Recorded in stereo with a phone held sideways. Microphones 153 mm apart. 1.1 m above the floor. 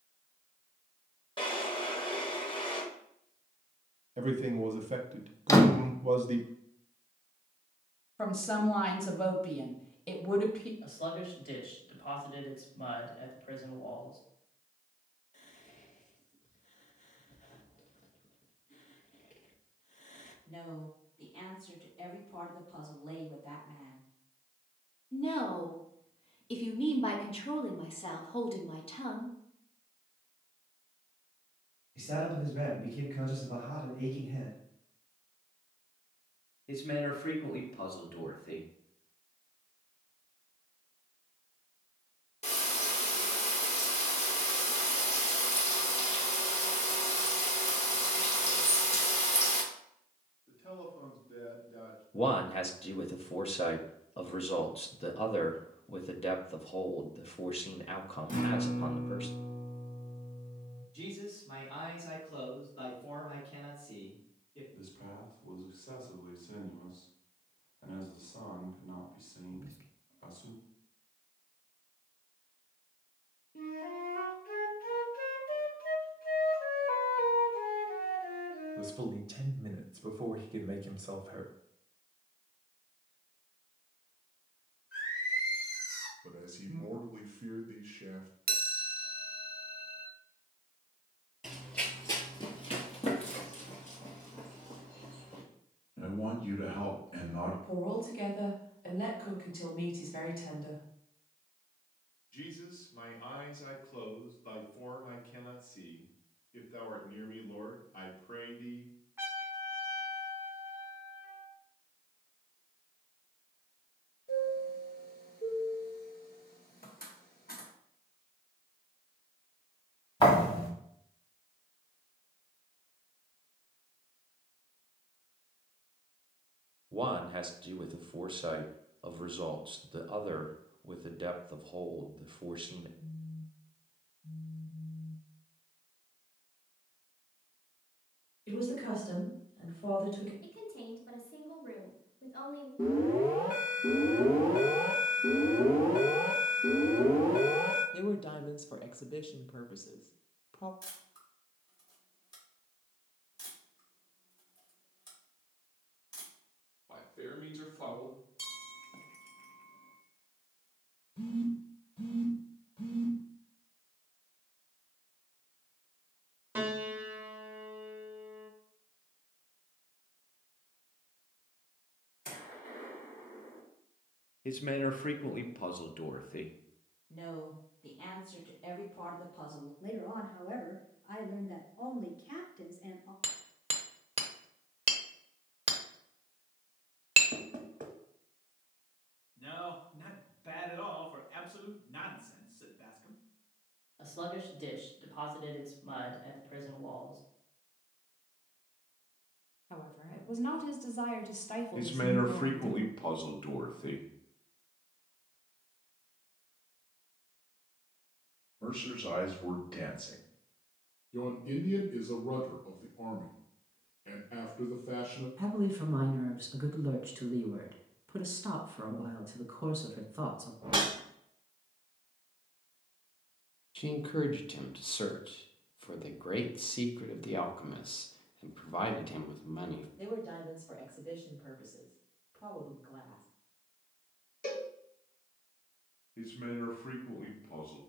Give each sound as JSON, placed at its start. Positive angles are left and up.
{"t": 1.4, "sound": "a drawer", "side_deg": 35, "distance_m": 0.8}
{"t": 4.2, "sound": "a man speaking", "side_deg": -50, "distance_m": 0.7}
{"t": 5.5, "sound": "a door slam", "side_deg": 20, "distance_m": 0.5}
{"t": 8.2, "sound": "a woman speaking", "side_deg": 15, "distance_m": 0.9}
{"t": 10.8, "sound": "a man speaking", "side_deg": 70, "distance_m": 2.5}
{"t": 15.3, "sound": "whispering", "side_deg": 55, "distance_m": 0.8}
{"t": 20.4, "sound": "a woman speaking", "side_deg": 35, "distance_m": 3.0}
{"t": 25.1, "sound": "a woman speaking", "side_deg": 40, "distance_m": 1.1}
{"t": 31.9, "sound": "a man speaking", "side_deg": 80, "distance_m": 2.5}
{"t": 36.7, "sound": "a man speaking", "side_deg": 90, "distance_m": 1.4}
{"t": 42.4, "sound": "frying", "side_deg": 45, "distance_m": 1.0}
{"t": 48.6, "sound": "a bird", "side_deg": 25, "distance_m": 2.5}
{"t": 50.5, "sound": "a man speaking", "side_deg": 35, "distance_m": 2.0}
{"t": 52.1, "sound": "a man speaking", "side_deg": 40, "distance_m": 0.7}
{"t": 58.3, "sound": "a guitar", "side_deg": 60, "distance_m": 1.6}
{"t": 60.9, "sound": "a man speaking", "side_deg": 40, "distance_m": 2.5}
{"t": 64.7, "sound": "a man speaking", "side_deg": 75, "distance_m": 2.0}
{"t": 69.5, "sound": "whispering", "side_deg": -20, "distance_m": 0.6}
{"t": 73.5, "sound": "a flute", "side_deg": 70, "distance_m": 0.8}
{"t": 78.8, "sound": "a man speaking", "side_deg": -35, "distance_m": 0.6}
{"t": 84.9, "sound": "singing", "side_deg": 0, "distance_m": 3.0}
{"t": 86.2, "sound": "a man speaking", "side_deg": -45, "distance_m": 0.6}
{"t": 88.5, "sound": "a chime", "side_deg": -75, "distance_m": 0.5}
{"t": 91.4, "sound": "running footsteps", "side_deg": 0, "distance_m": 1.2}
{"t": 96.0, "sound": "a man speaking", "side_deg": 35, "distance_m": 1.9}
{"t": 97.6, "sound": "a woman speaking", "side_deg": 75, "distance_m": 2.0}
{"t": 102.3, "sound": "a man speaking", "side_deg": 65, "distance_m": 1.6}
{"t": 109.2, "sound": "a trumpet", "side_deg": -15, "distance_m": 0.7}
{"t": 114.3, "sound": "a chime", "side_deg": 80, "distance_m": 1.1}
{"t": 120.2, "sound": "a thud", "side_deg": 35, "distance_m": 1.5}
{"t": 126.9, "sound": "a man speaking", "side_deg": -35, "distance_m": 0.6}
{"t": 133.0, "sound": "a phone buzzing", "side_deg": 10, "distance_m": 0.5}
{"t": 138.5, "sound": "a woman speaking", "side_deg": 70, "distance_m": 2.5}
{"t": 140.4, "sound": "a woman speaking", "side_deg": 80, "distance_m": 1.8}
{"t": 142.8, "sound": "an alarm", "side_deg": 65, "distance_m": 1.5}
{"t": 147.9, "sound": "a woman speaking", "side_deg": 35, "distance_m": 0.6}
{"t": 150.8, "sound": "a camera shutter", "side_deg": 25, "distance_m": 1.9}
{"t": 156.9, "sound": "a man speaking", "side_deg": 20, "distance_m": 1.9}
{"t": 158.4, "sound": "a bell", "side_deg": -20, "distance_m": 1.1}
{"t": 161.2, "sound": "a phone buzzing", "side_deg": 35, "distance_m": 0.8}
{"t": 166.6, "sound": "a piano", "side_deg": -10, "distance_m": 0.7}
{"t": 172.2, "sound": "a gunshot", "side_deg": 70, "distance_m": 2.0}
{"t": 174.4, "sound": "a man speaking", "side_deg": 60, "distance_m": 0.5}
{"t": 177.1, "sound": "a woman speaking", "side_deg": 35, "distance_m": 1.2}
{"t": 179.8, "sound": "a woman speaking", "side_deg": 65, "distance_m": 1.2}
{"t": 183.2, "sound": "hammering", "side_deg": -45, "distance_m": 0.6}
{"t": 187.3, "sound": "knocking", "side_deg": -55, "distance_m": 0.8}
{"t": 189.4, "sound": "a man speaking", "side_deg": 30, "distance_m": 1.6}
{"t": 194.0, "sound": "a man speaking", "side_deg": 45, "distance_m": 2.0}
{"t": 199.7, "sound": "a woman speaking", "side_deg": 50, "distance_m": 0.9}
{"t": 201.8, "sound": "a man speaking", "side_deg": 30, "distance_m": 0.9}
{"t": 208.6, "sound": "a man speaking", "side_deg": 35, "distance_m": 2.5}
{"t": 211.1, "sound": "a man speaking", "side_deg": 50, "distance_m": 1.0}
{"t": 215.4, "sound": "a woman speaking", "side_deg": -15, "distance_m": 1.3}
{"t": 220.6, "sound": "a whoosh", "side_deg": -30, "distance_m": 0.8}
{"t": 223.8, "sound": "a man speaking", "side_deg": 35, "distance_m": 0.6}
{"t": 230.0, "sound": "a woman speaking", "side_deg": 10, "distance_m": 2.5}
{"t": 234.4, "sound": "a cowbell", "side_deg": 70, "distance_m": 1.2}
{"t": 236.2, "sound": "a man speaking", "side_deg": 70, "distance_m": 0.9}